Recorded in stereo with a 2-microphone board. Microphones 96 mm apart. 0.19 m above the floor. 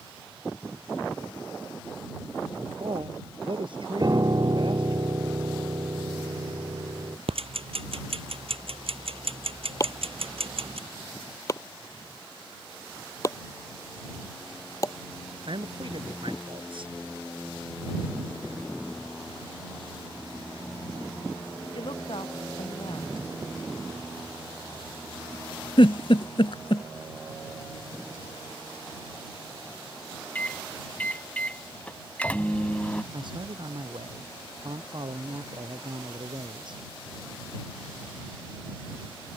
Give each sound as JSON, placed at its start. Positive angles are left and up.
{"t": 2.5, "sound": "a man speaking", "side_deg": -60}
{"t": 4.0, "sound": "a piano", "side_deg": -40}
{"t": 7.3, "sound": "ticking", "side_deg": -80}
{"t": 9.8, "sound": "chopping", "side_deg": 35}
{"t": 15.5, "sound": "a man speaking", "side_deg": -65}
{"t": 21.8, "sound": "a woman speaking", "side_deg": 60}
{"t": 25.8, "sound": "a giggle", "side_deg": 65}
{"t": 30.4, "sound": "a microwave", "side_deg": 15}
{"t": 33.1, "sound": "a man speaking", "side_deg": -55}